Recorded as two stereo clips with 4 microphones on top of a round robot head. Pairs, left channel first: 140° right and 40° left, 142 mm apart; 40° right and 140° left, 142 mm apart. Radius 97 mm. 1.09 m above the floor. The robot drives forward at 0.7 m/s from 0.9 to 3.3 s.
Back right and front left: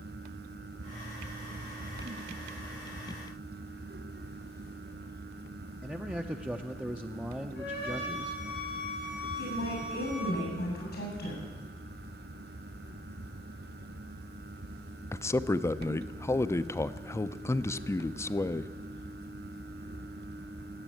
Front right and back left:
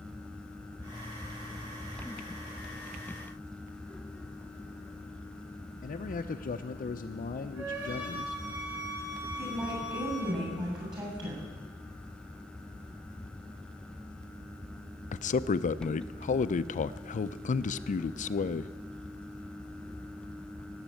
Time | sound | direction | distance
5.8 | a man speaking | 40° right | 0.7 m
7.5 | a flute | 155° right | 8 m
9.4 | a woman speaking | 155° right | 8 m
15.1 | a man speaking | 70° right | 0.5 m